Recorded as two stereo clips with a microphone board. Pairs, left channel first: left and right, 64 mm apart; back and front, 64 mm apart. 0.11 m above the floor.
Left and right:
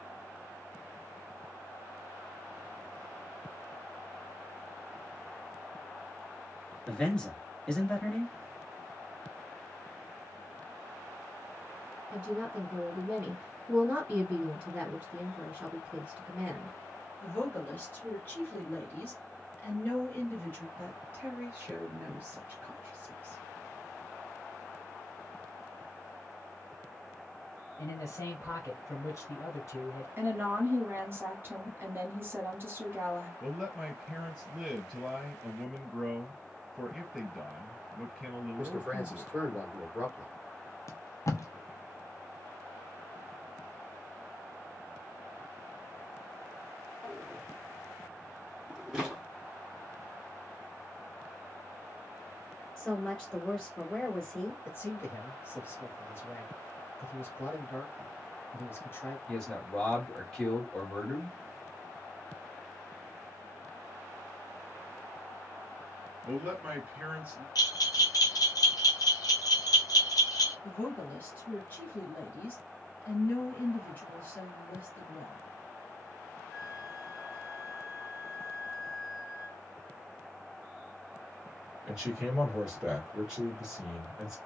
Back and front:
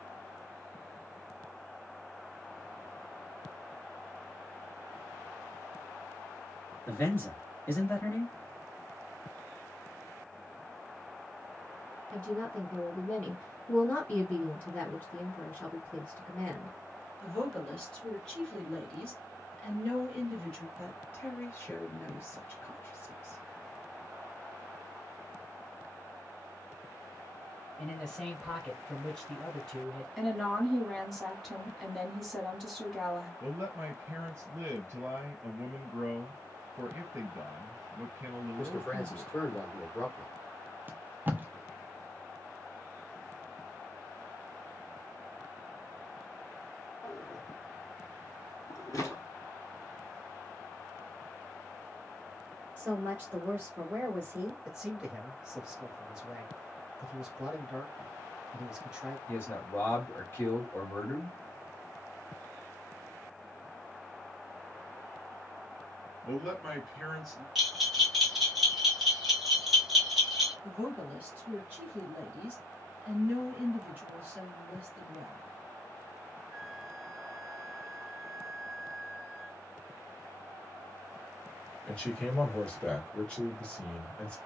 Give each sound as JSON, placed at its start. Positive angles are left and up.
{"t": 6.9, "sound": "a man speaking", "azimuth_deg": 155, "distance_m": 1.3}
{"t": 12.1, "sound": "a woman speaking", "azimuth_deg": -145, "distance_m": 1.8}
{"t": 17.2, "sound": "a woman speaking", "azimuth_deg": 115, "distance_m": 1.8}
{"t": 20.8, "sound": "a woman speaking", "azimuth_deg": -140, "distance_m": 1.6}
{"t": 27.8, "sound": "a man speaking", "azimuth_deg": 90, "distance_m": 1.6}
{"t": 30.2, "sound": "a woman speaking", "azimuth_deg": -100, "distance_m": 1.4}
{"t": 33.4, "sound": "a man speaking", "azimuth_deg": 5, "distance_m": 1.7}
{"t": 38.6, "sound": "a man speaking", "azimuth_deg": -140, "distance_m": 1.4}
{"t": 40.9, "sound": "tape being pulled", "azimuth_deg": 60, "distance_m": 0.5}
{"t": 47.0, "sound": "a drawer", "azimuth_deg": -170, "distance_m": 1.5}
{"t": 52.8, "sound": "a woman speaking", "azimuth_deg": 15, "distance_m": 1.2}
{"t": 54.6, "sound": "a man speaking", "azimuth_deg": 75, "distance_m": 1.3}
{"t": 59.3, "sound": "a man speaking", "azimuth_deg": 160, "distance_m": 1.8}
{"t": 66.2, "sound": "a man speaking", "azimuth_deg": -95, "distance_m": 1.5}
{"t": 67.5, "sound": "a bell", "azimuth_deg": 85, "distance_m": 1.0}
{"t": 70.6, "sound": "a woman speaking", "azimuth_deg": 45, "distance_m": 1.3}
{"t": 76.5, "sound": "a flute", "azimuth_deg": -135, "distance_m": 1.5}
{"t": 81.9, "sound": "a man speaking", "azimuth_deg": -150, "distance_m": 1.5}